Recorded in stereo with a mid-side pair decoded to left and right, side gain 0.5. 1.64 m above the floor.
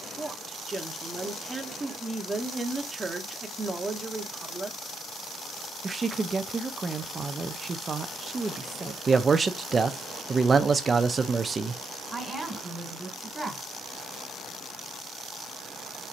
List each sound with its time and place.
0.2 s a woman speaking: 20° right, 1.0 m
5.8 s a woman speaking: 30° right, 0.6 m
9.1 s a man speaking: 35° right, 0.6 m
12.1 s a woman speaking: 30° right, 1.8 m